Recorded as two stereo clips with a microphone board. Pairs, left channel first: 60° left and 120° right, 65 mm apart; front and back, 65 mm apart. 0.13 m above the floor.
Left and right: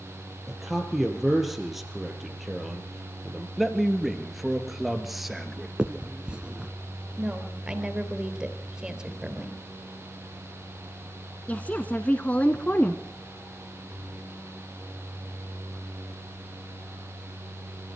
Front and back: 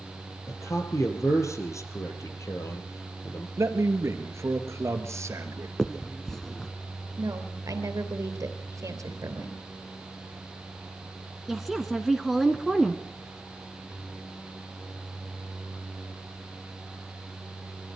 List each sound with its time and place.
0.5 s a man speaking: 35° right, 3 m
3.6 s a man speaking: 155° left, 2.5 m
5.8 s a finger snap: 75° right, 1.0 m
7.2 s a woman speaking: 165° left, 3.5 m
11.5 s a woman speaking: 95° left, 1.1 m